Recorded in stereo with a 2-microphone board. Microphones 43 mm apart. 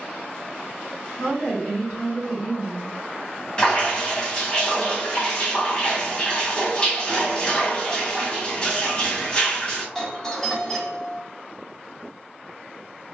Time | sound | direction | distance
1.2 | a woman speaking | 30° right (ahead or behind) | 1.9 m
3.6 | dripping | 20° left (ahead or behind) | 1.6 m
9.9 | a doorbell | 10° left (ahead or behind) | 1.0 m